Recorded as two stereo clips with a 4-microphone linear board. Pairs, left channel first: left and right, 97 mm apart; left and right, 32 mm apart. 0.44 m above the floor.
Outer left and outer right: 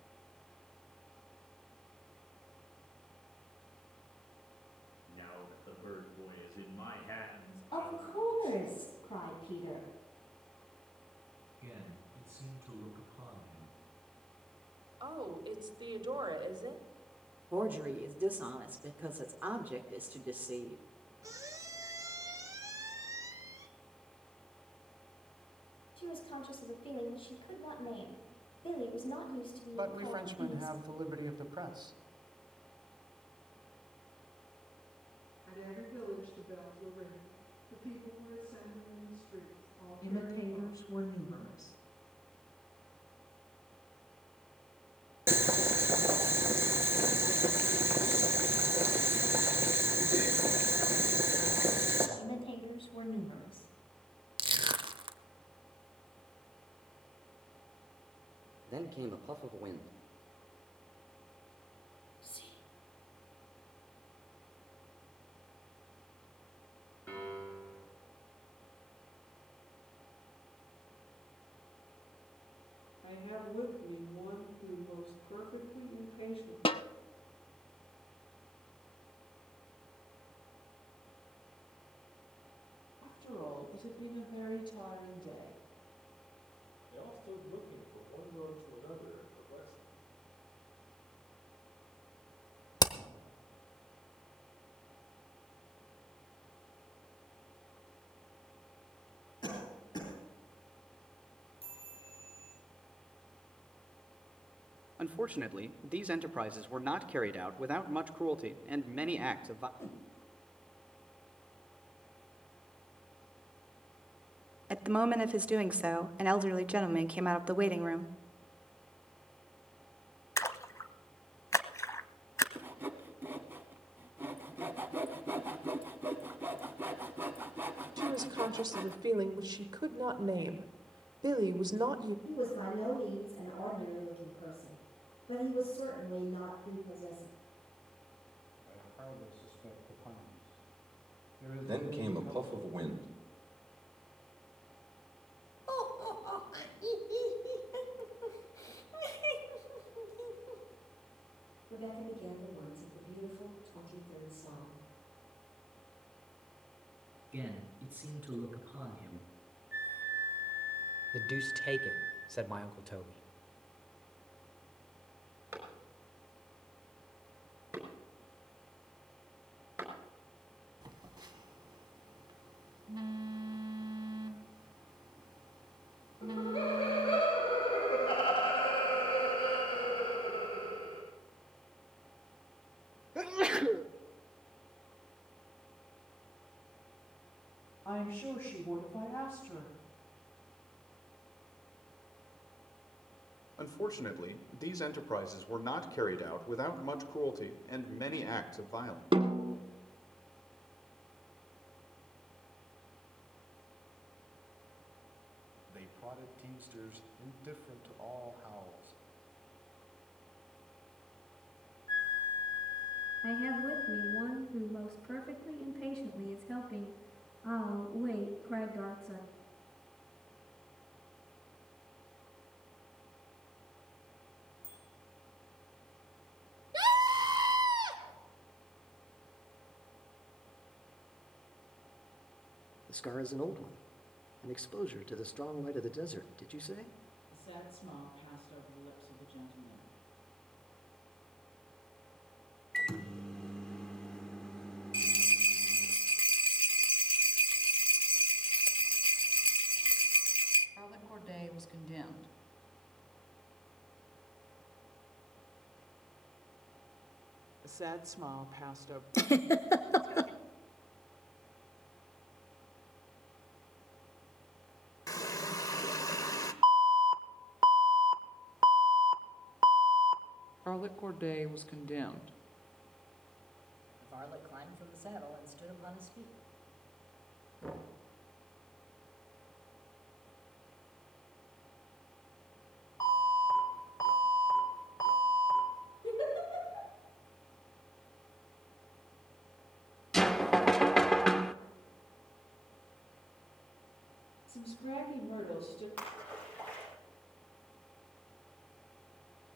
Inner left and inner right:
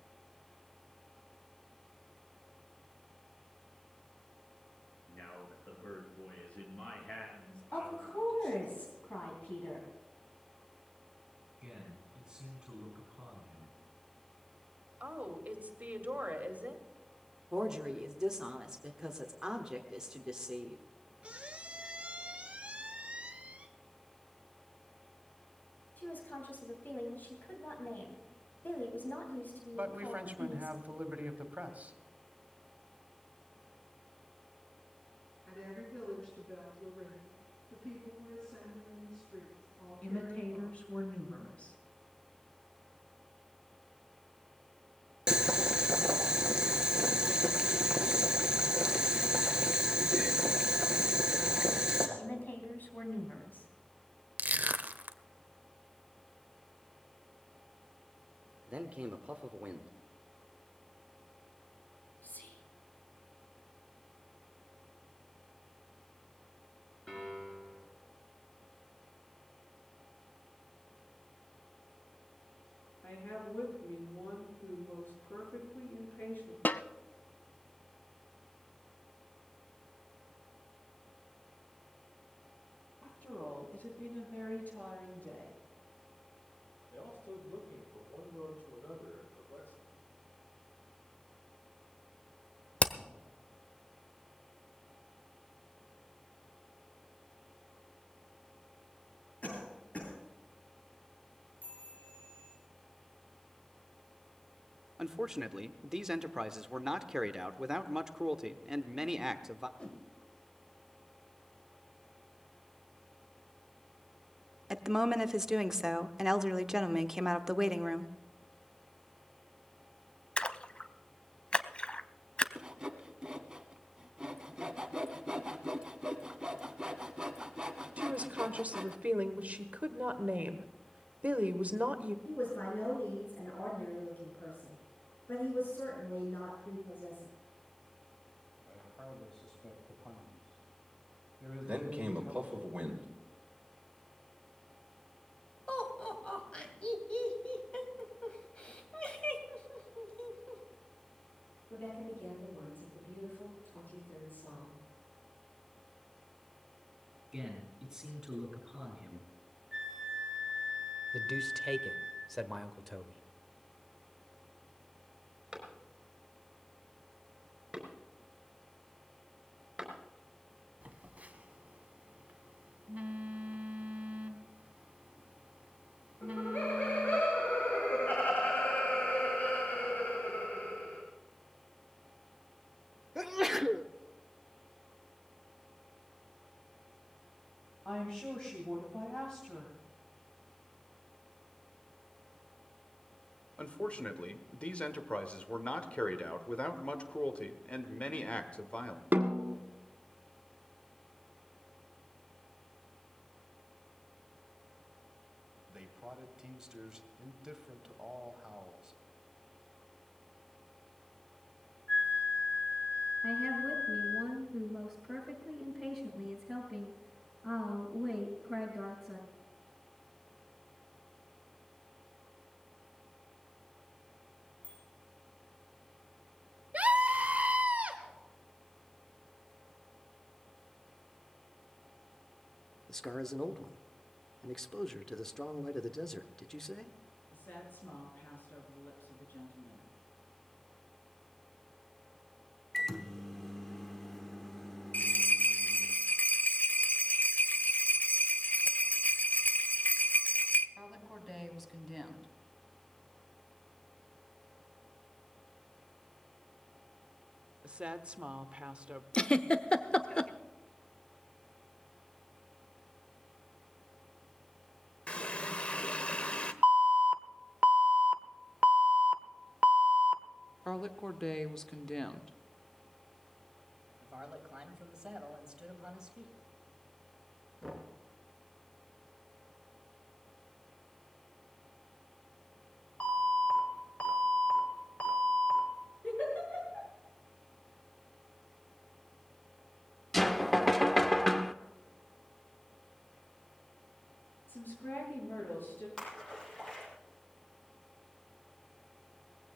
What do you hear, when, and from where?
5.1 s a man speaking: 60° left (ahead or behind), 6 m; by 8.7 s 15° left (ahead or behind), 6.5 m
7.7 s a woman speaking: 60° left (ahead or behind), 3 m
11.6 s a man speaking: 25° right (ahead or behind), 4 m
15.0 s a woman speaking: 50° right (ahead or behind), 2.0 m
17.5 s a woman speaking: 15° right (ahead or behind), 1.4 m
21.2 s a squeak: 35° right (ahead or behind), 1.2 m
26.0 s a woman speaking: 65° left (ahead or behind), 3 m
29.8 s a man speaking: 50° right (ahead or behind), 2 m
35.5 s a woman speaking: 15° left (ahead or behind), 4.5 m
40.0 s a woman speaking: 40° left (ahead or behind), 4.5 m
45.3 s boiling: 25° right (ahead or behind), 1.9 m
52.2 s a woman speaking: 70° left (ahead or behind), 4 m
54.4 s crushing: 55° right (ahead or behind), 0.8 m
58.7 s a man speaking: 35° right (ahead or behind), 0.9 m
62.2 s whispering: 65° left (ahead or behind), 4 m
67.1 s a piano: 20° left (ahead or behind), 6.5 m
73.0 s a woman speaking: 80° left, 8 m
76.7 s a snare drum: 65° left (ahead or behind), 0.5 m
83.0 s a woman speaking: 55° left (ahead or behind), 7.5 m
86.9 s a man speaking: 85° left, 8 m
92.8 s hammering: 45° left (ahead or behind), 1.0 m
99.4 s a cough: 50° left (ahead or behind), 9 m
101.6 s a chime: 80° left, 7.5 m
105.0 s a man speaking: 15° right (ahead or behind), 0.9 m
109.8 s a whoosh: 30° left (ahead or behind), 1.7 m
114.7 s a woman speaking: 10° right (ahead or behind), 0.8 m
120.4 s a splash: 30° left (ahead or behind), 0.6 m
122.5 s sawing: 25° right (ahead or behind), 1.1 m
128.0 s a woman speaking: 45° right (ahead or behind), 1.3 m
132.2 s a woman speaking: 80° left, 5.5 m
138.6 s a man speaking: 15° left (ahead or behind), 3 m
141.6 s a man speaking: 30° right (ahead or behind), 1.9 m
145.7 s laughter: 35° left (ahead or behind), 3 m
151.7 s a woman speaking: 65° left (ahead or behind), 10 m
157.3 s a man speaking: 15° right (ahead or behind), 7.5 m
159.7 s a flute: 20° right (ahead or behind), 3 m
161.1 s a man speaking: 5° left (ahead or behind), 1.2 m
165.5 s a clap: 25° right (ahead or behind), 4.5 m
170.8 s a phone buzzing: 45° right (ahead or behind), 1.2 m
176.2 s laughter: 65° left (ahead or behind), 2.5 m
183.2 s a sneeze: 10° right (ahead or behind), 0.8 m
187.8 s a woman speaking: 25° left (ahead or behind), 3 m
193.6 s a man speaking: 40° left (ahead or behind), 1.4 m
199.1 s a snare drum: 65° right (ahead or behind), 1.7 m
205.7 s a man speaking: 20° right (ahead or behind), 2.0 m
211.9 s a flute: 45° left (ahead or behind), 1.9 m
213.2 s a woman speaking: 5° left (ahead or behind), 6 m
224.6 s a bicycle bell: 45° left (ahead or behind), 9.5 m
226.7 s a scream: 45° right (ahead or behind), 1.7 m
232.9 s a man speaking: 15° left (ahead or behind), 0.9 m
237.3 s a woman speaking: 75° left (ahead or behind), 6.5 m
242.7 s a microwave: 10° left (ahead or behind), 1.0 m
244.9 s a bell: 65° left (ahead or behind), 0.5 m
250.8 s a woman speaking: 5° left (ahead or behind), 2.5 m
257.6 s a woman speaking: 35° right (ahead or behind), 0.9 m
259.1 s a giggle: 30° left (ahead or behind), 0.7 m
265.1 s a running tap: 40° left (ahead or behind), 0.8 m
266.6 s an alarm: 45° right (ahead or behind), 0.9 m
270.6 s a woman speaking: 15° left (ahead or behind), 0.7 m
274.0 s a man speaking: 25° right (ahead or behind), 2.5 m
277.6 s knocking: 10° left (ahead or behind), 3.5 m
283.0 s an alarm: 40° left (ahead or behind), 8 m
286.0 s a giggle: 50° left (ahead or behind), 8 m
290.1 s knocking: 5° left (ahead or behind), 0.5 m
294.5 s a woman speaking: 85° left, 7.5 m
296.0 s a splash: 15° left (ahead or behind), 7.5 m